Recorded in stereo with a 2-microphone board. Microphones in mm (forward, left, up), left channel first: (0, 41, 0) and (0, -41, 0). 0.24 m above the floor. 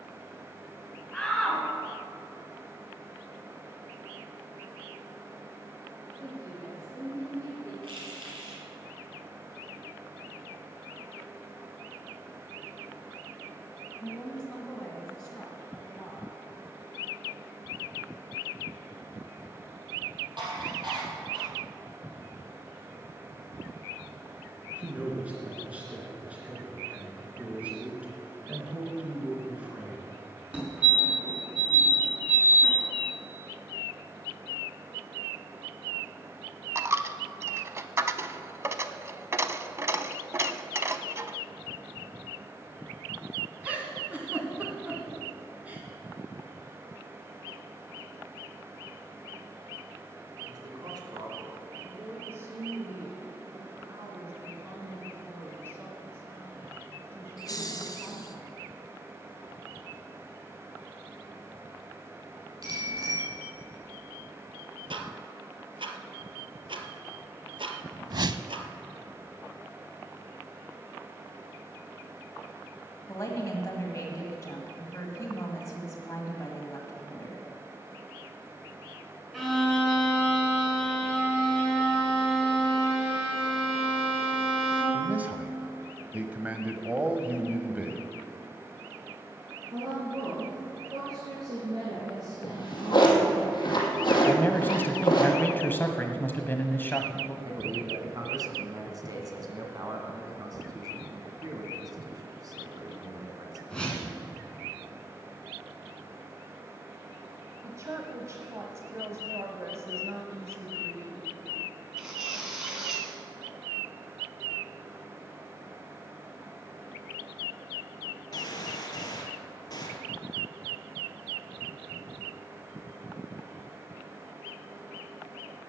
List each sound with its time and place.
1.1 s a shout: 5° left (ahead or behind), 3.5 m
6.2 s a woman speaking: 40° right (ahead or behind), 3 m
7.8 s keys jangling: 70° right (ahead or behind), 4 m
14.0 s a woman speaking: 15° left (ahead or behind), 1.8 m
20.4 s dishes clattering: 60° right (ahead or behind), 4.5 m
24.8 s a man speaking: 15° right (ahead or behind), 3 m
30.5 s a fire alarm: 10° right (ahead or behind), 4 m
36.8 s a dropped coin: 30° right (ahead or behind), 0.6 m
43.6 s a giggle: 15° right (ahead or behind), 1.9 m
50.5 s a man speaking: 50° right (ahead or behind), 2.5 m
51.8 s a woman speaking: 25° right (ahead or behind), 2.5 m
57.4 s laughter: 45° left (ahead or behind), 1.4 m
62.6 s a bicycle bell: 45° right (ahead or behind), 5.5 m
64.9 s ticking: 80° right, 1.0 m
68.1 s a whoosh: 55° right (ahead or behind), 0.6 m
73.1 s a woman speaking: 35° left (ahead or behind), 1.9 m
79.3 s a violin: centre (ahead or behind), 3.5 m
84.9 s a man speaking: 15° right (ahead or behind), 1.0 m
89.7 s a woman speaking: 55° right (ahead or behind), 3 m
92.4 s a drawer: 55° left (ahead or behind), 2.5 m
94.2 s a man speaking: 25° left (ahead or behind), 1.1 m
97.5 s a man speaking: 45° right (ahead or behind), 2 m
103.7 s a whoosh: 10° left (ahead or behind), 2.5 m
107.6 s a woman speaking: 35° right (ahead or behind), 1.1 m
112.0 s tearing paper: 10° right (ahead or behind), 2.5 m
118.3 s a gunshot: 50° left (ahead or behind), 1.6 m